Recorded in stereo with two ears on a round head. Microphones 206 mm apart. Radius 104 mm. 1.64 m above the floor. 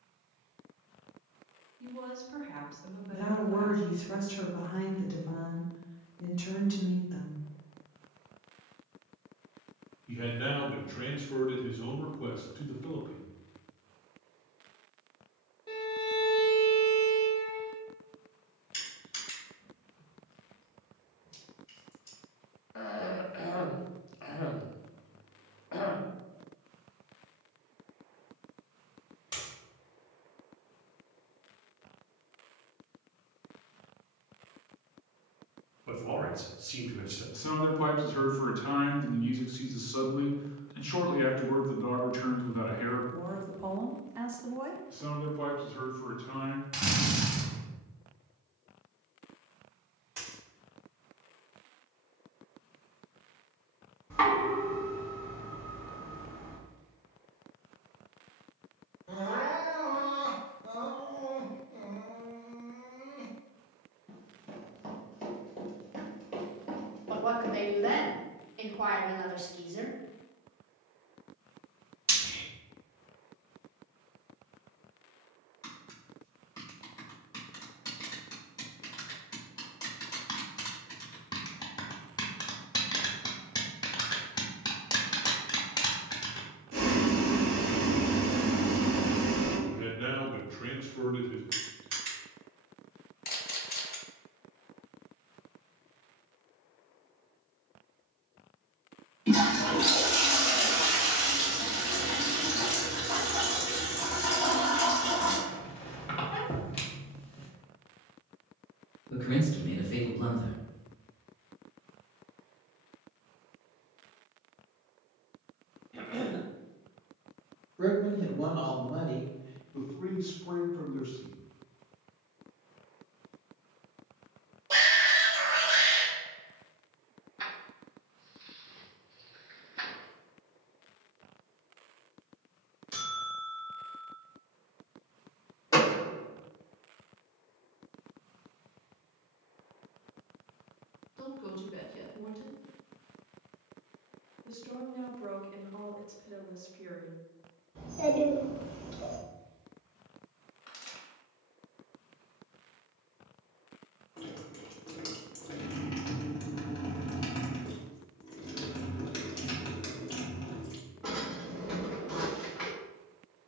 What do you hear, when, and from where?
1.8 s a woman speaking: 65° right (ahead or behind), 0.9 m
3.1 s a woman speaking: 65° left (ahead or behind), 0.6 m
10.1 s a man speaking: 20° left (ahead or behind), 0.9 m
15.7 s a violin: 20° left (ahead or behind), 0.5 m
18.7 s crushing: 25° left (ahead or behind), 1.5 m
22.8 s a cough: 65° left (ahead or behind), 0.5 m
29.3 s a dropped coin: 20° left (ahead or behind), 1.4 m
35.9 s a man speaking: 65° right (ahead or behind), 1.1 m
37.3 s a man speaking: 75° left (ahead or behind), 0.7 m
43.1 s a woman speaking: 10° right (ahead or behind), 0.6 m
44.9 s a man speaking: 5° right (ahead or behind), 0.8 m
46.7 s a drill: 5° right (ahead or behind), 0.7 m
50.2 s a dropped coin: 10° right (ahead or behind), 1.8 m
54.1 s knocking: 10° left (ahead or behind), 0.9 m
59.1 s crying: 35° left (ahead or behind), 1.0 m
64.1 s running footsteps: 5° left (ahead or behind), 1.7 m; by 68.1 s 5° right (ahead or behind), 2 m
67.1 s a woman speaking: 35° right (ahead or behind), 1.2 m
72.1 s frying: 10° right (ahead or behind), 1.0 m
75.6 s tapping: 15° left (ahead or behind), 1.0 m
80.3 s tapping: 20° left (ahead or behind), 0.5 m
86.7 s boiling: 50° right (ahead or behind), 1.4 m
89.7 s a man speaking: 55° right (ahead or behind), 1.3 m
91.5 s crushing: 35° right (ahead or behind), 1.9 m
93.2 s a camera shutter: 40° left (ahead or behind), 0.6 m
99.3 s a toilet flushing: 30° left (ahead or behind), 1.3 m
105.5 s a squeak: 25° left (ahead or behind), 0.7 m
109.1 s a man speaking: 45° left (ahead or behind), 1.1 m
115.9 s a cough: centre (ahead or behind), 0.6 m
117.8 s a woman speaking: 10° right (ahead or behind), 1.1 m
119.7 s a man speaking: 50° left (ahead or behind), 1.1 m
124.7 s a shout: 15° right (ahead or behind), 1.0 m
127.4 s keys jangling: 15° right (ahead or behind), 0.9 m
132.9 s a buzzer: 25° right (ahead or behind), 1.4 m
135.7 s a gunshot: 15° left (ahead or behind), 1.4 m
141.2 s a woman speaking: 40° left (ahead or behind), 0.9 m
144.4 s a woman speaking: 35° right (ahead or behind), 0.6 m
147.8 s a child speaking: 55° right (ahead or behind), 1.8 m
150.7 s a pop: 75° left (ahead or behind), 0.9 m
154.2 s dripping: 20° left (ahead or behind), 0.6 m
161.0 s a drawer: centre (ahead or behind), 1.1 m